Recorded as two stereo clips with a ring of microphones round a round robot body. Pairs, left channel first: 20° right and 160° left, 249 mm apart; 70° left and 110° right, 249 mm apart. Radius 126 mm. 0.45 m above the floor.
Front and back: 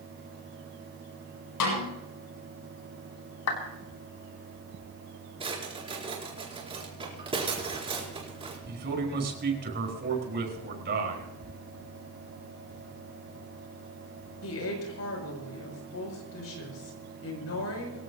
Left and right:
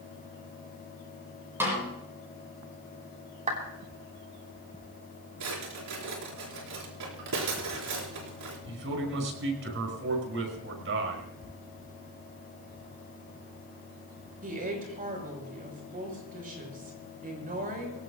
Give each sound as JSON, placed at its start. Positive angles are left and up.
{"t": 1.6, "sound": "a snare drum", "azimuth_deg": -30, "distance_m": 8.0}
{"t": 3.5, "sound": "a clap", "azimuth_deg": -50, "distance_m": 3.5}
{"t": 5.4, "sound": "a drawer", "azimuth_deg": -135, "distance_m": 4.5}
{"t": 8.7, "sound": "a man speaking", "azimuth_deg": -155, "distance_m": 4.5}
{"t": 14.4, "sound": "a woman speaking", "azimuth_deg": -55, "distance_m": 6.0}